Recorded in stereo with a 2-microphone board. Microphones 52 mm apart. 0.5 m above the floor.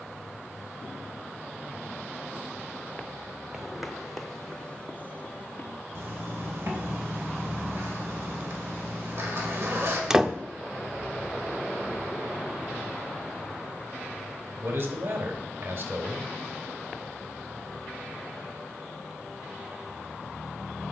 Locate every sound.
3.5 s footsteps: 10° right (ahead or behind), 1.2 m; by 5.8 s 50° left (ahead or behind), 1.3 m
6.0 s a zipper: 60° right (ahead or behind), 2 m
10.1 s a door slam: 15° right (ahead or behind), 0.6 m
14.6 s a man speaking: 60° right (ahead or behind), 2.5 m